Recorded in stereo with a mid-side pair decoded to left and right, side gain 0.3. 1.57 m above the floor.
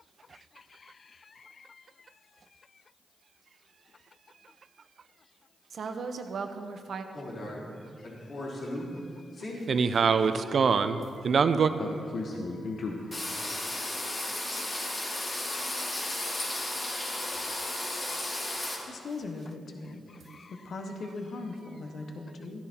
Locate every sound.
5.7 s a woman speaking: 65° right, 1.1 m
7.1 s a man speaking: 60° left, 4 m
9.7 s a man speaking: 60° right, 0.7 m
11.8 s a man speaking: 70° left, 1.0 m
13.1 s frying: 45° left, 3.5 m
18.9 s a woman speaking: 70° left, 1.2 m